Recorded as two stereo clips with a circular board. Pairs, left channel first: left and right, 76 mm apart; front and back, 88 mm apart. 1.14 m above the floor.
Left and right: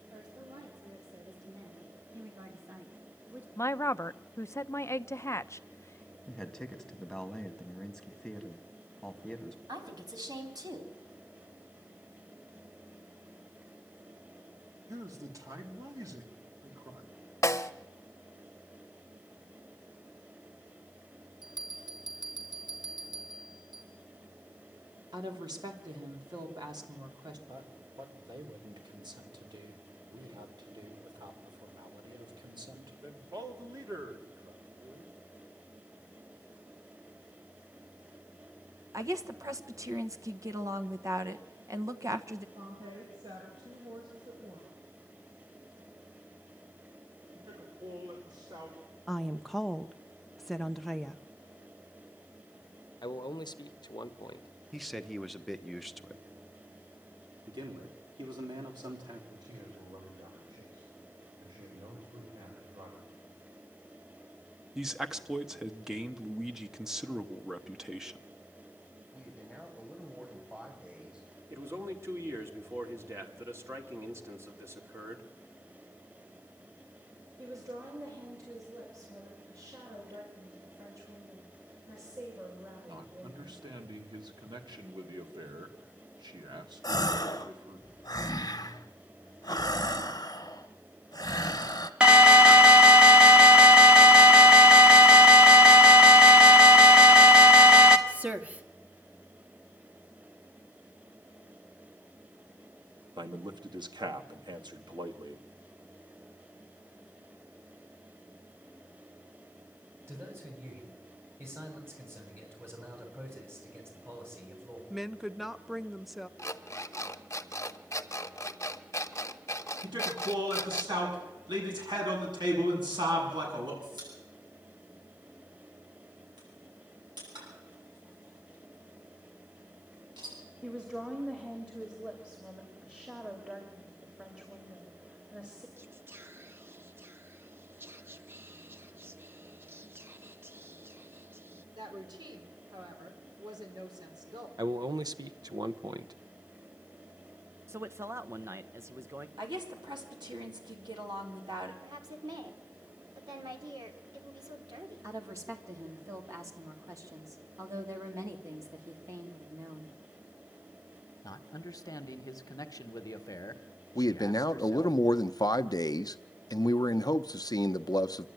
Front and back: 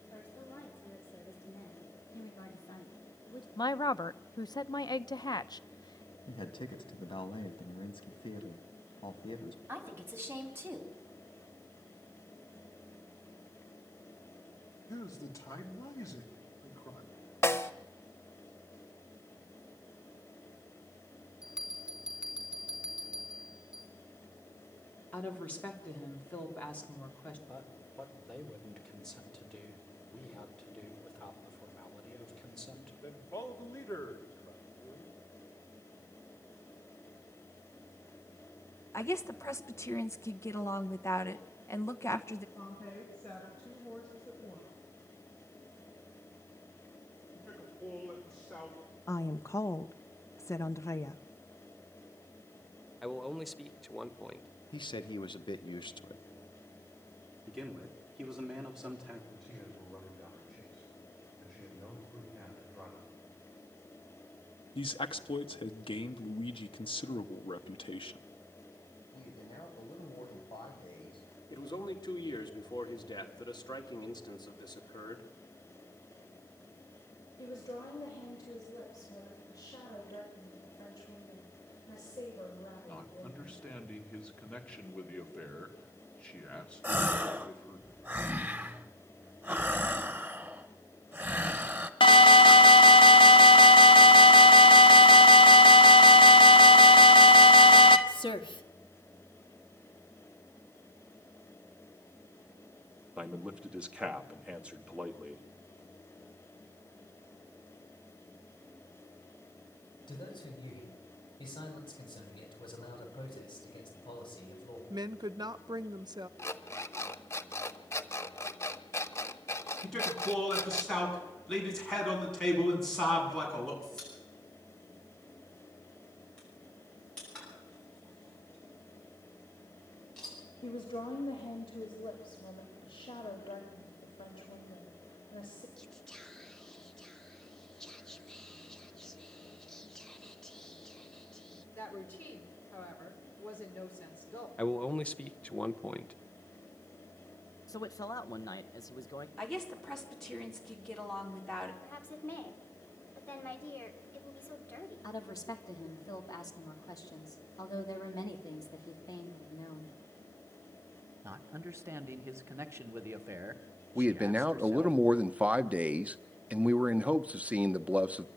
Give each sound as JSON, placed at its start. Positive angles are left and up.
{"t": 0.1, "sound": "a woman speaking", "azimuth_deg": -70, "distance_m": 3.5}
{"t": 3.6, "sound": "a woman speaking", "azimuth_deg": 40, "distance_m": 0.5}
{"t": 6.3, "sound": "a man speaking", "azimuth_deg": 5, "distance_m": 1.9}
{"t": 9.7, "sound": "a woman speaking", "azimuth_deg": -115, "distance_m": 4.0}
{"t": 14.9, "sound": "a man speaking", "azimuth_deg": -50, "distance_m": 3.0}
{"t": 17.4, "sound": "a snare drum", "azimuth_deg": 50, "distance_m": 1.0}
{"t": 21.4, "sound": "a bell", "azimuth_deg": -100, "distance_m": 4.0}
{"t": 25.1, "sound": "a woman speaking", "azimuth_deg": -70, "distance_m": 3.5}
{"t": 27.5, "sound": "a man speaking", "azimuth_deg": -80, "distance_m": 3.0}
{"t": 33.0, "sound": "a man speaking", "azimuth_deg": -55, "distance_m": 3.0}
{"t": 38.9, "sound": "a woman speaking", "azimuth_deg": -55, "distance_m": 1.2}
{"t": 42.5, "sound": "a woman speaking", "azimuth_deg": -75, "distance_m": 5.0}
{"t": 47.3, "sound": "a man speaking", "azimuth_deg": -80, "distance_m": 4.0}
{"t": 49.1, "sound": "a woman speaking", "azimuth_deg": 0, "distance_m": 0.6}
{"t": 53.0, "sound": "a man speaking", "azimuth_deg": 90, "distance_m": 0.9}
{"t": 54.7, "sound": "a man speaking", "azimuth_deg": 0, "distance_m": 1.0}
{"t": 57.5, "sound": "a man speaking", "azimuth_deg": -95, "distance_m": 3.0}
{"t": 59.3, "sound": "a man speaking", "azimuth_deg": -85, "distance_m": 5.0}
{"t": 64.8, "sound": "a man speaking", "azimuth_deg": -5, "distance_m": 1.0}
{"t": 69.1, "sound": "a man speaking", "azimuth_deg": -15, "distance_m": 8.5}
{"t": 71.5, "sound": "a man speaking", "azimuth_deg": -35, "distance_m": 2.5}
{"t": 77.4, "sound": "a woman speaking", "azimuth_deg": -50, "distance_m": 6.0}
{"t": 82.9, "sound": "a man speaking", "azimuth_deg": -80, "distance_m": 2.5}
{"t": 86.8, "sound": "a gasp", "azimuth_deg": 115, "distance_m": 1.2}
{"t": 92.0, "sound": "an alarm", "azimuth_deg": -15, "distance_m": 1.4}
{"t": 98.1, "sound": "a woman speaking", "azimuth_deg": -20, "distance_m": 1.7}
{"t": 103.2, "sound": "a man speaking", "azimuth_deg": -100, "distance_m": 1.7}
{"t": 110.1, "sound": "a man speaking", "azimuth_deg": -30, "distance_m": 7.0}
{"t": 114.9, "sound": "a woman speaking", "azimuth_deg": -175, "distance_m": 0.7}
{"t": 116.4, "sound": "an alarm clock", "azimuth_deg": 50, "distance_m": 1.0}
{"t": 119.8, "sound": "a man speaking", "azimuth_deg": -85, "distance_m": 8.0}
{"t": 123.8, "sound": "a pop", "azimuth_deg": -80, "distance_m": 10.0}
{"t": 130.6, "sound": "a woman speaking", "azimuth_deg": -15, "distance_m": 3.0}
{"t": 135.8, "sound": "whispering", "azimuth_deg": -80, "distance_m": 0.8}
{"t": 141.8, "sound": "a woman speaking", "azimuth_deg": -70, "distance_m": 4.0}
{"t": 144.6, "sound": "a man speaking", "azimuth_deg": -75, "distance_m": 0.9}
{"t": 147.7, "sound": "a man speaking", "azimuth_deg": -40, "distance_m": 0.8}
{"t": 149.4, "sound": "a woman speaking", "azimuth_deg": -85, "distance_m": 4.0}
{"t": 151.8, "sound": "a woman speaking", "azimuth_deg": -65, "distance_m": 3.0}
{"t": 155.0, "sound": "a woman speaking", "azimuth_deg": -45, "distance_m": 3.0}
{"t": 161.2, "sound": "a man speaking", "azimuth_deg": 125, "distance_m": 1.0}
{"t": 163.9, "sound": "a man speaking", "azimuth_deg": 110, "distance_m": 0.6}